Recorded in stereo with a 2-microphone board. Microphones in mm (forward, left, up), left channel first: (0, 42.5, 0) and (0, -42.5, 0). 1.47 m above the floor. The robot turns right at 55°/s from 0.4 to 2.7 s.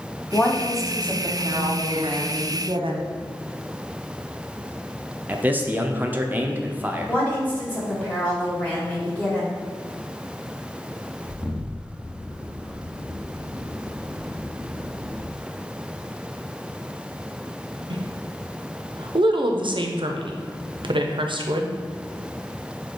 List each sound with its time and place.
0.3 s a woman speaking: 160° left, 0.7 m; by 3.0 s 75° right, 0.7 m
5.3 s a man speaking: 20° right (ahead or behind), 0.5 m
7.1 s a woman speaking: 20° left (ahead or behind), 1.9 m
11.3 s an explosion: 20° left (ahead or behind), 0.9 m
17.9 s a woman speaking: 75° right (ahead or behind), 0.5 m